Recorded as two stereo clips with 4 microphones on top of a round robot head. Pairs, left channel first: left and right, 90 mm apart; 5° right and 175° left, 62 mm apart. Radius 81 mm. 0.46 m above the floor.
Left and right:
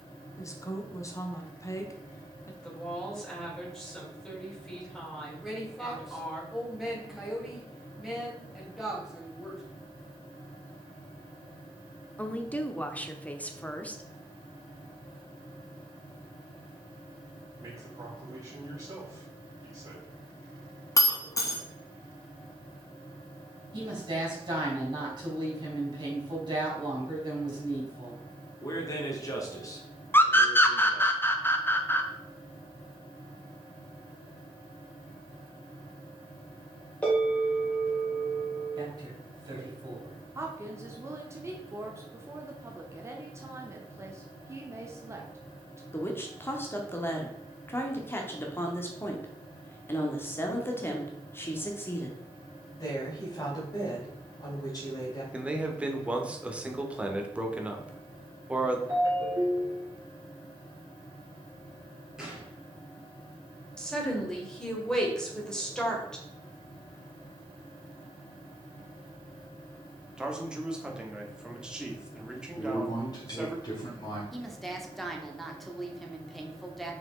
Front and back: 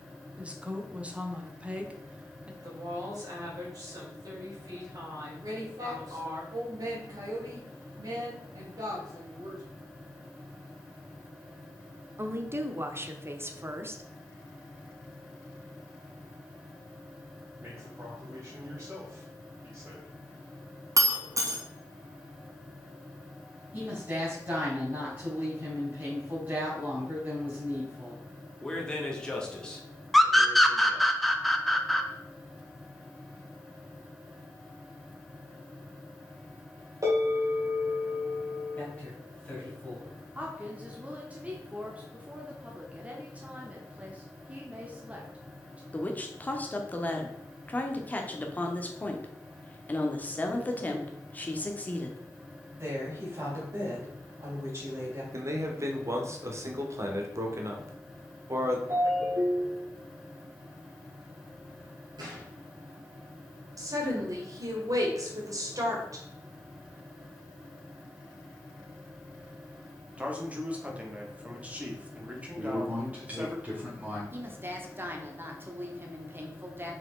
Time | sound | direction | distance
0.4 | a woman speaking | 115° left | 1.2 m
2.6 | a woman speaking | 170° left | 4 m
5.4 | a woman speaking | 175° right | 3 m
12.2 | a woman speaking | 155° left | 0.9 m
17.6 | a man speaking | 135° right | 3 m
21.0 | breaking glass | 145° left | 1.2 m
23.7 | a woman speaking | 125° right | 3.5 m
28.6 | a man speaking | 65° left | 1.8 m
30.1 | a scream | 85° left | 0.7 m
37.0 | a bell | 165° left | 2.5 m
38.8 | a man speaking | 70° right | 2 m
40.4 | a woman speaking | 130° right | 1.0 m
45.9 | a woman speaking | 40° left | 1.1 m
52.7 | a woman speaking | 140° left | 2.5 m
55.3 | a man speaking | 165° right | 1.2 m
58.9 | a ringtone | 140° right | 2.5 m
62.2 | a gunshot | 175° right | 2.5 m
63.8 | a woman speaking | 170° left | 2.0 m
70.2 | a man speaking | 160° right | 1.3 m
72.6 | a man speaking | 115° left | 1.8 m
74.3 | a woman speaking | 175° left | 1.3 m